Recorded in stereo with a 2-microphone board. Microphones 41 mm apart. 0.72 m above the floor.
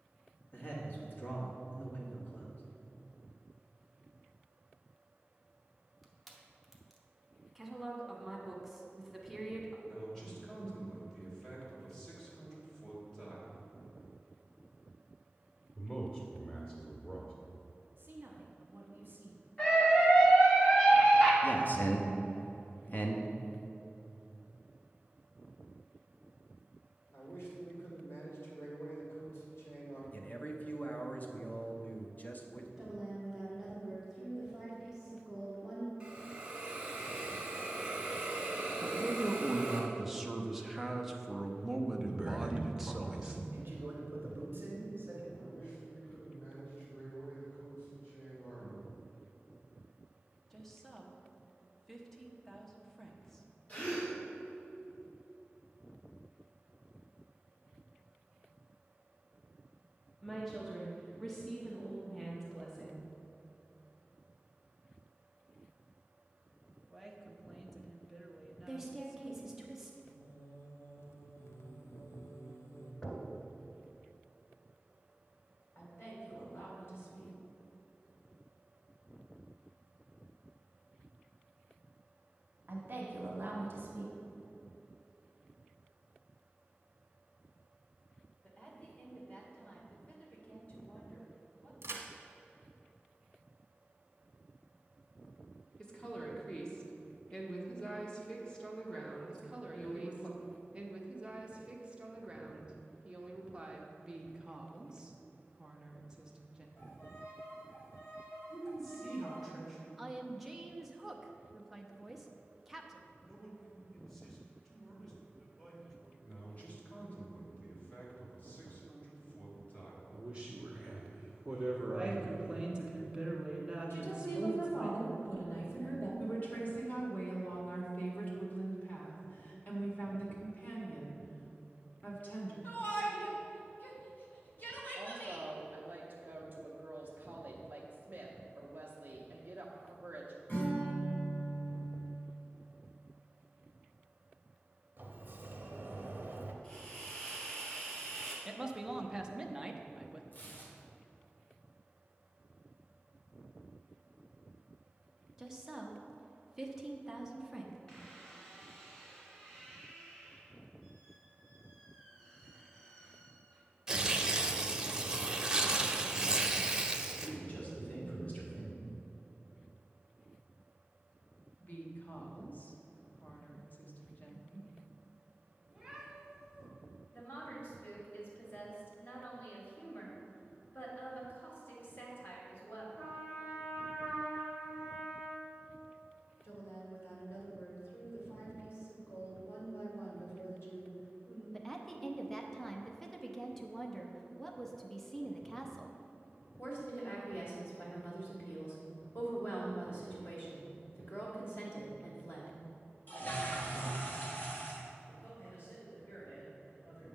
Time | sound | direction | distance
0.5 | a man speaking | 55° left (ahead or behind) | 1.7 m
6.0 | crushing | centre (ahead or behind) | 0.8 m
7.5 | a woman speaking | 5° right (ahead or behind) | 1.2 m
9.8 | a man speaking | 20° left (ahead or behind) | 2 m
15.8 | a man speaking | 35° left (ahead or behind) | 1.5 m
18.0 | a woman speaking | 55° right (ahead or behind) | 1.1 m
19.6 | a scream | 20° left (ahead or behind) | 2 m
21.4 | a man speaking | 45° left (ahead or behind) | 0.8 m
27.1 | a man speaking | 70° left (ahead or behind) | 2 m
30.1 | a man speaking | 40° left (ahead or behind) | 0.7 m
32.8 | a woman speaking | 5° right (ahead or behind) | 1.7 m
36.0 | a hiss | 20° right (ahead or behind) | 1.5 m
38.8 | a man speaking | 5° right (ahead or behind) | 0.7 m
42.1 | a man speaking | 10° right (ahead or behind) | 0.7 m
43.5 | a man speaking | 50° right (ahead or behind) | 1.8 m
45.3 | a man speaking | 60° left (ahead or behind) | 2 m
50.5 | a woman speaking | 10° left (ahead or behind) | 1.1 m
53.7 | a gasp | 35° left (ahead or behind) | 2.5 m
60.2 | a woman speaking | 5° left (ahead or behind) | 0.8 m
66.8 | a woman speaking | centre (ahead or behind) | 0.9 m
68.7 | a woman speaking | 10° right (ahead or behind) | 0.9 m
70.0 | singing | 80° left | 0.6 m
73.0 | knocking | 20° left (ahead or behind) | 1.7 m
75.8 | a woman speaking | 70° left (ahead or behind) | 2.5 m
82.7 | a woman speaking | 55° right (ahead or behind) | 1.3 m
88.4 | a woman speaking | 35° left (ahead or behind) | 2 m
91.8 | a crack | 75° right (ahead or behind) | 1.0 m
95.8 | a woman speaking | 20° left (ahead or behind) | 1.4 m
99.3 | a woman speaking | 25° right (ahead or behind) | 0.9 m
104.0 | a woman speaking | 15° right (ahead or behind) | 0.9 m
106.8 | a violin | 70° left (ahead or behind) | 2 m
108.5 | a woman speaking | centre (ahead or behind) | 2 m
110.0 | a woman speaking | 5° right (ahead or behind) | 0.6 m
113.2 | a man speaking | 5° left (ahead or behind) | 2 m
116.2 | a man speaking | 40° left (ahead or behind) | 2.0 m
120.1 | a man speaking | 20° right (ahead or behind) | 1.4 m
121.8 | a woman speaking | 20° right (ahead or behind) | 1.2 m
123.9 | a woman speaking | 65° left (ahead or behind) | 2.5 m
126.2 | a woman speaking | 45° left (ahead or behind) | 1.8 m
132.6 | a shout | 45° left (ahead or behind) | 1.8 m
134.9 | a woman speaking | 40° right (ahead or behind) | 0.7 m
140.5 | a guitar | 45° left (ahead or behind) | 2.5 m
145.0 | a sliding door | 50° right (ahead or behind) | 0.7 m
146.6 | a hiss | 25° left (ahead or behind) | 2 m
148.4 | a man speaking | 15° right (ahead or behind) | 0.6 m
150.3 | tearing paper | 45° left (ahead or behind) | 1.4 m
155.4 | a woman speaking | 10° right (ahead or behind) | 0.8 m
157.9 | a squeak | 20° left (ahead or behind) | 2 m
163.9 | tearing paper | 20° right (ahead or behind) | 0.6 m
167.2 | a man speaking | 35° left (ahead or behind) | 1.9 m
171.6 | a woman speaking | 40° left (ahead or behind) | 1.0 m
175.7 | a cat meowing | 5° right (ahead or behind) | 1.6 m
177.1 | a woman speaking | 50° left (ahead or behind) | 1.7 m
183.0 | a trumpet | 55° left (ahead or behind) | 2.5 m
186.4 | a woman speaking | 75° left (ahead or behind) | 2 m
191.5 | a woman speaking | 10° left (ahead or behind) | 0.6 m
196.6 | a woman speaking | 65° left (ahead or behind) | 1.7 m
203.1 | a toilet flushing | 45° left (ahead or behind) | 1.2 m
205.1 | a man speaking | 65° left (ahead or behind) | 2 m